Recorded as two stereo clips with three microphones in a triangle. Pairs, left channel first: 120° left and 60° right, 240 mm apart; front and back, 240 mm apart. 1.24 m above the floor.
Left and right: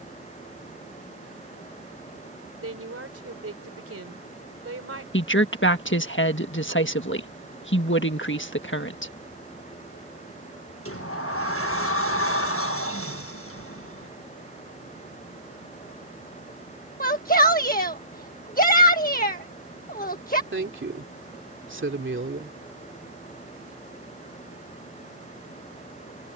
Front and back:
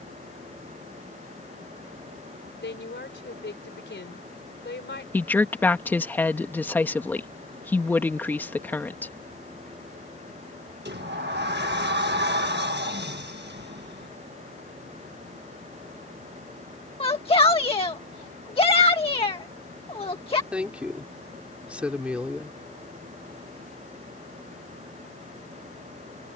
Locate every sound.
2.6 s a woman speaking: 40° right
5.1 s a woman speaking: 80° left
10.8 s a sliding door: 140° left
17.0 s a shout: 65° left
20.5 s a woman speaking: 95° right